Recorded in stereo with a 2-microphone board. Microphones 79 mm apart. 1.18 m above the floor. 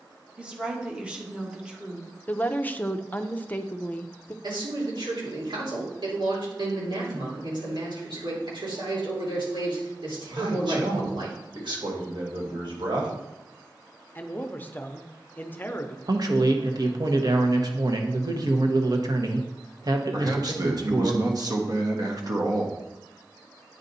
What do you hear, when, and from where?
0.4 s a woman speaking: 15° right (ahead or behind), 1.5 m
2.3 s a woman speaking: 20° left (ahead or behind), 0.5 m
4.4 s a man speaking: 75° right (ahead or behind), 3 m
10.3 s a man speaking: 80° right, 2 m
14.2 s a man speaking: 25° left (ahead or behind), 0.6 m
16.1 s a man speaking: 55° right (ahead or behind), 1.0 m
20.1 s a man speaking: 55° right (ahead or behind), 1.2 m